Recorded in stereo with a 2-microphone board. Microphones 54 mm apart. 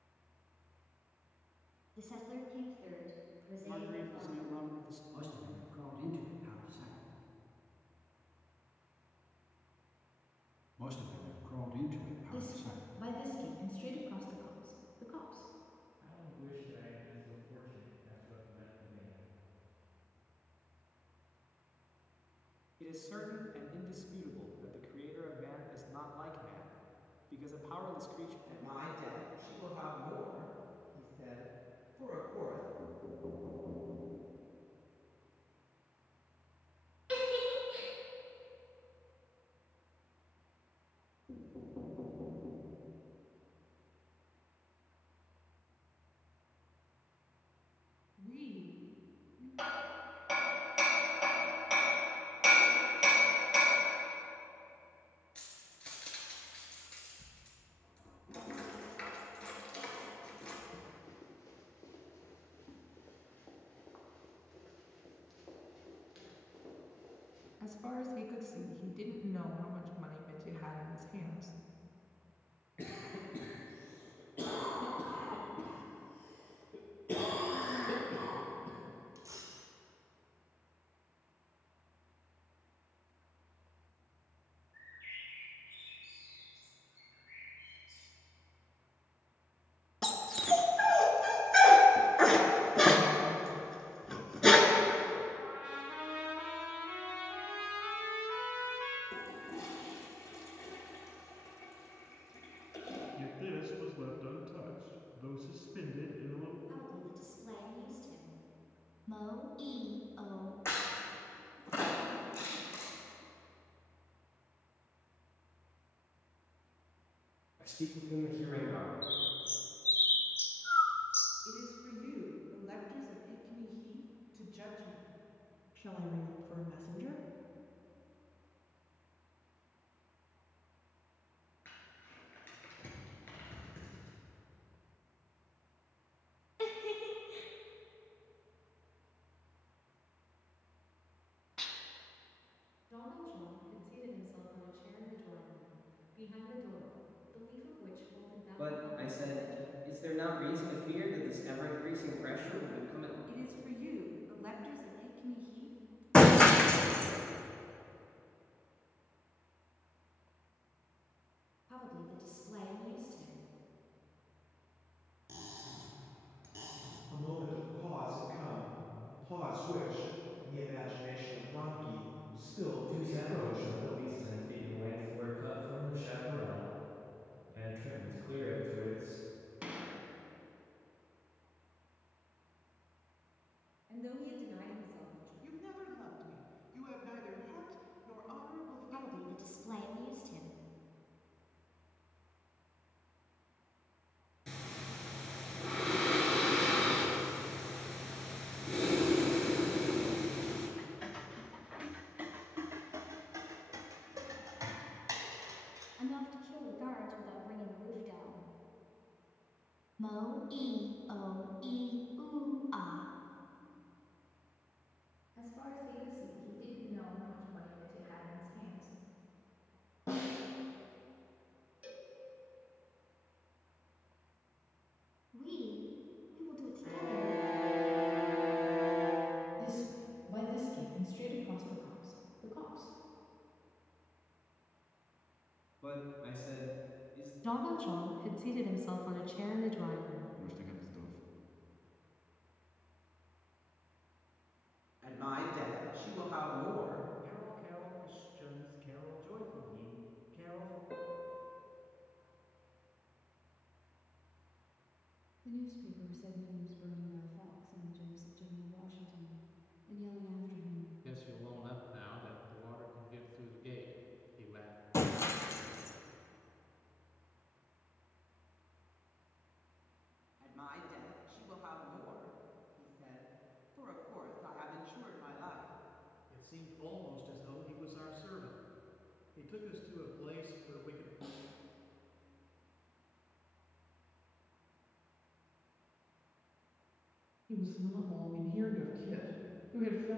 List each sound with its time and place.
2.0 s a woman speaking: 15° left (ahead or behind), 1.5 m; by 4.5 s 55° right (ahead or behind), 4 m
3.6 s a man speaking: centre (ahead or behind), 1.0 m
5.1 s a man speaking: 30° right (ahead or behind), 2 m
10.8 s a man speaking: 5° left (ahead or behind), 1.0 m
12.3 s a woman speaking: 25° left (ahead or behind), 1.5 m
16.0 s a man speaking: 50° right (ahead or behind), 1.9 m
22.8 s a man speaking: 5° right (ahead or behind), 1.0 m
28.5 s a woman speaking: 55° right (ahead or behind), 3 m
32.8 s knocking: 5° left (ahead or behind), 1.4 m
37.1 s a giggle: 20° right (ahead or behind), 2 m
41.3 s knocking: 15° left (ahead or behind), 1.2 m
48.2 s a woman speaking: 20° left (ahead or behind), 2.5 m
49.6 s hammering: 5° right (ahead or behind), 2 m
55.4 s keys jangling: 20° left (ahead or behind), 1.5 m
60.7 s running footsteps: 85° left, 2.5 m; by 67.5 s 15° right (ahead or behind), 4.5 m
67.6 s a woman speaking: 5° left (ahead or behind), 1.2 m
72.8 s a cough: 35° left (ahead or behind), 3 m
79.2 s a dropped coin: 80° right, 1.1 m
84.7 s a bird: 55° left (ahead or behind), 3.5 m
90.0 s a dog barking: 10° left (ahead or behind), 0.9 m
95.3 s a trumpet: 20° right (ahead or behind), 1.9 m
99.1 s a toilet flushing: 65° left (ahead or behind), 2 m
103.2 s a man speaking: 15° right (ahead or behind), 1.4 m
106.7 s a woman speaking: 5° left (ahead or behind), 2.5 m
109.1 s a woman speaking: 10° left (ahead or behind), 1.2 m
110.7 s a crack: 50° left (ahead or behind), 3.5 m
117.6 s a man speaking: 45° left (ahead or behind), 3 m
119.0 s a bird: 40° left (ahead or behind), 0.6 m
121.5 s a woman speaking: 5° right (ahead or behind), 3 m
125.8 s a woman speaking: 45° left (ahead or behind), 1.6 m
131.7 s crumpling: 35° left (ahead or behind), 2 m
136.6 s a giggle: 60° left (ahead or behind), 1.4 m
141.6 s dishes clattering: 10° left (ahead or behind), 1.0 m
142.9 s a woman speaking: 35° left (ahead or behind), 2.5 m
148.6 s a man speaking: 30° right (ahead or behind), 2 m
153.3 s a woman speaking: 25° right (ahead or behind), 1.3 m
156.1 s breaking glass: 15° left (ahead or behind), 1.0 m
161.7 s a woman speaking: 20° left (ahead or behind), 1.5 m
165.3 s cutlery clinking: 50° right (ahead or behind), 1.4 m
167.1 s a man speaking: centre (ahead or behind), 2.0 m
172.9 s a man speaking: 50° right (ahead or behind), 2 m
179.6 s a gunshot: 20° right (ahead or behind), 0.9 m
183.9 s a woman speaking: 30° right (ahead or behind), 2 m
185.4 s a woman speaking: 10° left (ahead or behind), 1.5 m
188.9 s a woman speaking: 25° left (ahead or behind), 1.2 m
194.5 s breathing: 10° left (ahead or behind), 1.4 m
200.8 s footsteps: 20° left (ahead or behind), 1.0 m; by 205.9 s 75° right (ahead or behind), 2.0 m
206.0 s a woman speaking: 10° right (ahead or behind), 1.5 m
210.0 s a woman speaking: 15° left (ahead or behind), 1.0 m
215.3 s a woman speaking: 50° left (ahead or behind), 3 m
220.1 s a snare drum: 55° left (ahead or behind), 2.5 m
221.8 s a cowbell: 20° right (ahead or behind), 1.1 m
225.3 s a woman speaking: 15° left (ahead or behind), 1.5 m
226.8 s a violin: 5° left (ahead or behind), 2 m
229.6 s a woman speaking: 70° left (ahead or behind), 3 m
235.8 s a man speaking: 25° left (ahead or behind), 1.4 m
237.4 s a woman speaking: 20° left (ahead or behind), 1.0 m
240.3 s a man speaking: 10° left (ahead or behind), 1.1 m
245.0 s a woman speaking: 30° right (ahead or behind), 2.5 m
247.2 s a man speaking: 10° right (ahead or behind), 1.4 m
250.9 s a piano: 20° left (ahead or behind), 1.2 m
255.4 s a woman speaking: 60° left (ahead or behind), 2 m
261.0 s a man speaking: 10° left (ahead or behind), 1.3 m
264.9 s breaking glass: 60° left (ahead or behind), 0.6 m
270.4 s a woman speaking: 20° right (ahead or behind), 1.3 m
276.3 s a man speaking: 35° left (ahead or behind), 1.4 m
281.2 s a snare drum: centre (ahead or behind), 1.4 m
287.5 s a woman speaking: 20° right (ahead or behind), 2.5 m